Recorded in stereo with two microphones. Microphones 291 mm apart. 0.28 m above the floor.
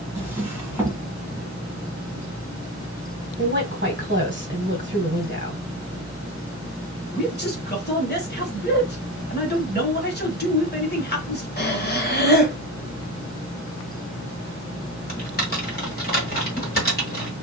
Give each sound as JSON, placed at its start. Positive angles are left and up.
{"t": 0.1, "sound": "a drawer", "side_deg": -5, "distance_m": 1.4}
{"t": 3.4, "sound": "a woman speaking", "side_deg": -40, "distance_m": 1.8}
{"t": 7.1, "sound": "a man speaking", "side_deg": 35, "distance_m": 1.4}
{"t": 11.6, "sound": "breathing", "side_deg": 35, "distance_m": 1.1}
{"t": 15.1, "sound": "typing on a keyboard", "side_deg": 30, "distance_m": 1.6}